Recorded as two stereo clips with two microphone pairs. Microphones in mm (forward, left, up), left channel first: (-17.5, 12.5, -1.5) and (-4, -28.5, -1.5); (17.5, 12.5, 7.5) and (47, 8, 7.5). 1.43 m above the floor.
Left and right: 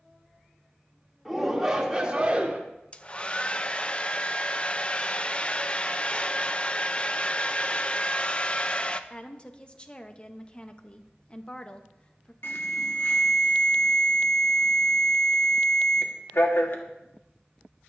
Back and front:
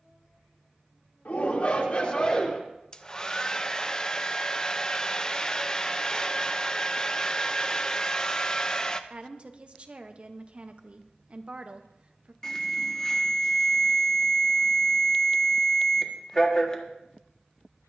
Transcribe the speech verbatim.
Adam took his chair again mechanically, and Bartle... Traffic.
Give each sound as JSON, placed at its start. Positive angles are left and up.
{"t": 1.2, "sound": "a shout", "azimuth_deg": -160, "distance_m": 3.0}
{"t": 2.9, "sound": "a hair dryer", "azimuth_deg": 115, "distance_m": 0.6}
{"t": 9.1, "sound": "a woman speaking", "azimuth_deg": 40, "distance_m": 1.0}
{"t": 12.4, "sound": "an alarm", "azimuth_deg": 100, "distance_m": 1.5}